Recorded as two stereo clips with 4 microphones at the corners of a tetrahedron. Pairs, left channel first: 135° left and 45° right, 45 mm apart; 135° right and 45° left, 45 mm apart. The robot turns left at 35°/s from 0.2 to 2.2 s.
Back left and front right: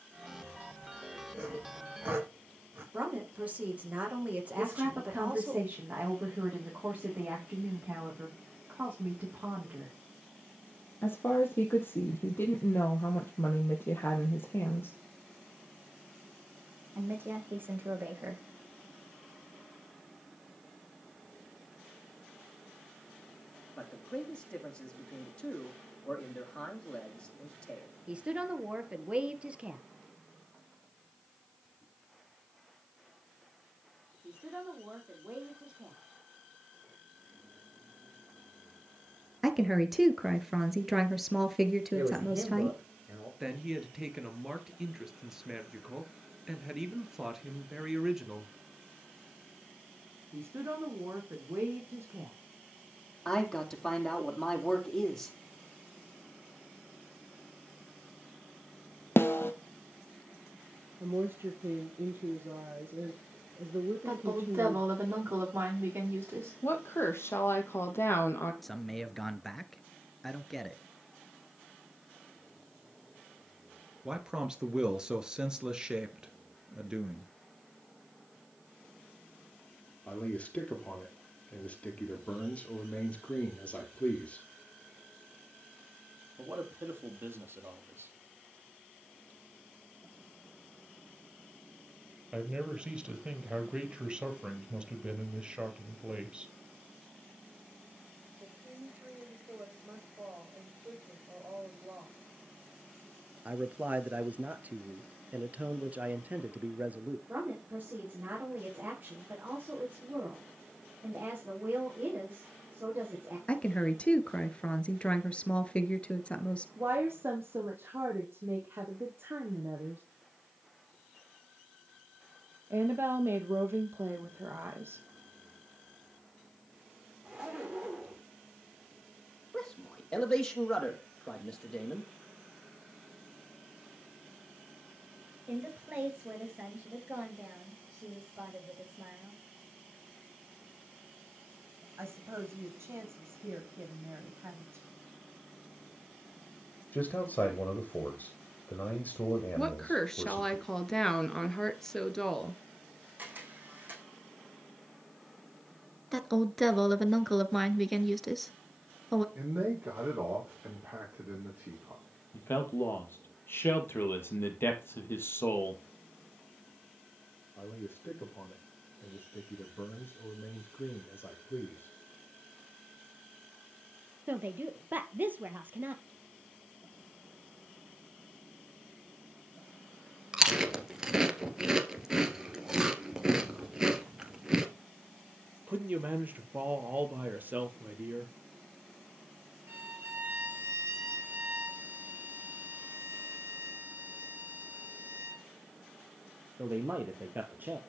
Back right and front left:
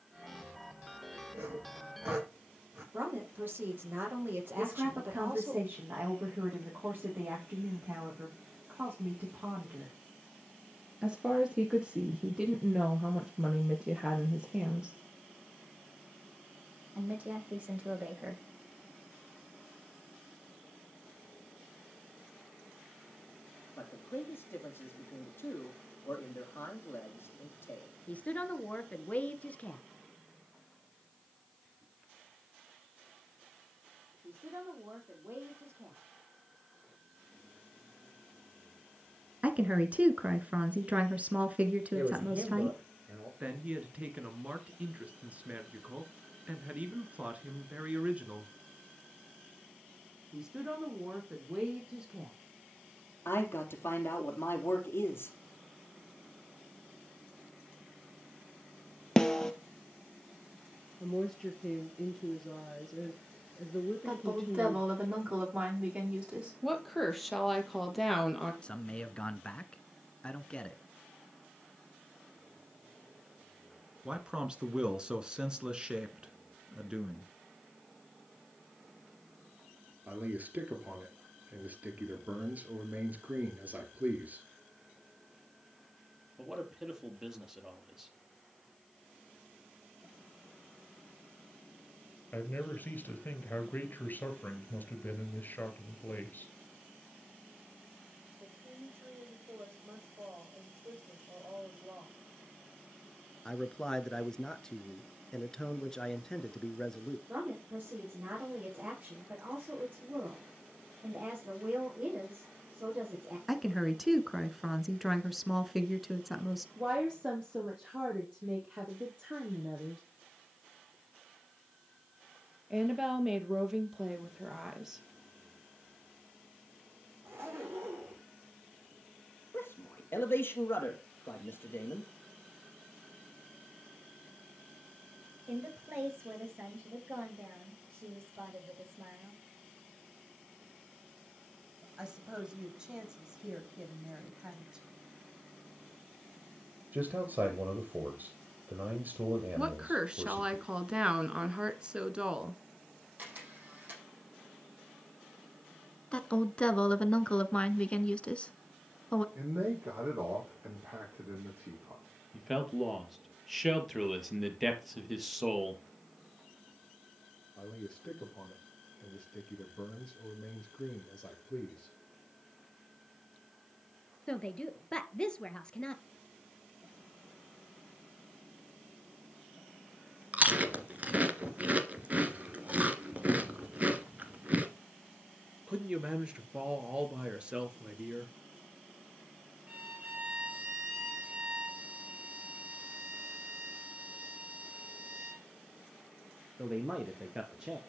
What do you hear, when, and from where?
1.3 s sawing: 30° left, 5.5 m; by 2.8 s straight ahead, 5.5 m
2.9 s a woman speaking: 10° left, 5.5 m
4.6 s a woman speaking: 10° left, 6 m
11.0 s a woman speaking: 115° left, 2 m
16.9 s a woman speaking: 10° right, 4.5 m
23.8 s a man speaking: 160° right, 4 m
28.1 s a woman speaking: 95° right, 1.7 m
34.2 s a woman speaking: 20° left, 5.5 m
39.4 s a woman speaking: 35° left, 1.2 m
42.0 s a man speaking: 20° right, 8 m
43.4 s a man speaking: 25° left, 1.5 m
50.3 s a woman speaking: 25° right, 5.5 m
53.2 s a man speaking: 155° right, 3.5 m
59.2 s a snare drum: 150° left, 1.5 m
61.0 s a woman speaking: 50° right, 2 m
64.0 s a woman speaking: 10° right, 6.5 m
66.6 s a woman speaking: 135° left, 3 m
68.6 s a man speaking: 145° right, 1.2 m
74.0 s a man speaking: 5° left, 1.3 m
80.1 s a man speaking: 85° left, 3 m
86.4 s a man speaking: 30° right, 3.5 m
92.3 s a man speaking: 105° right, 2.5 m
98.4 s a woman speaking: 15° left, 8 m
103.5 s a man speaking: 65° right, 1.4 m
107.3 s a woman speaking: 5° left, 5.5 m
113.5 s a woman speaking: 130° left, 1.2 m
116.8 s a woman speaking: 15° right, 3 m
122.7 s a woman speaking: 30° right, 3 m
127.2 s a zipper: 30° left, 4.5 m
129.5 s a man speaking: 160° right, 3.5 m
135.5 s a woman speaking: 15° left, 8.5 m
142.0 s a woman speaking: 25° right, 5.5 m
146.9 s a man speaking: 90° left, 3 m
149.6 s a woman speaking: 70° left, 1.2 m
153.2 s a camera shutter: straight ahead, 5.5 m
156.1 s a woman speaking: 140° right, 1.2 m
159.3 s a man speaking: 10° left, 6 m
162.3 s a man speaking: 135° left, 3 m
167.6 s a man speaking: 155° left, 3 m
174.3 s a woman speaking: 70° right, 1.9 m
180.3 s chewing: 20° left, 1.9 m
185.7 s a man speaking: 15° right, 2 m
189.7 s a violin: 20° right, 7 m
196.6 s a man speaking: 20° right, 1.7 m